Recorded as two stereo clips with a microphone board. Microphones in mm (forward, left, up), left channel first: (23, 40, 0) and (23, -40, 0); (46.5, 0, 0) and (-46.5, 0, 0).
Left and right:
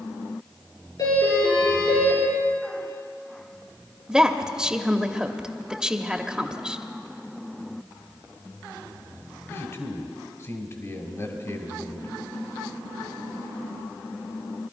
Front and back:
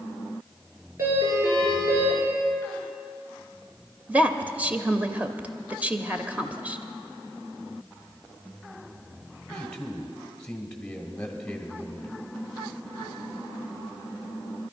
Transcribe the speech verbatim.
That she humbly hoped that she had accomplished. You, too, seem to be a meditative woman.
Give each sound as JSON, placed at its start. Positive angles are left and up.
{"t": 1.0, "sound": "a doorbell", "azimuth_deg": 120, "distance_m": 6.5}
{"t": 4.1, "sound": "a woman speaking", "azimuth_deg": -150, "distance_m": 0.8}
{"t": 9.5, "sound": "a man speaking", "azimuth_deg": 75, "distance_m": 1.8}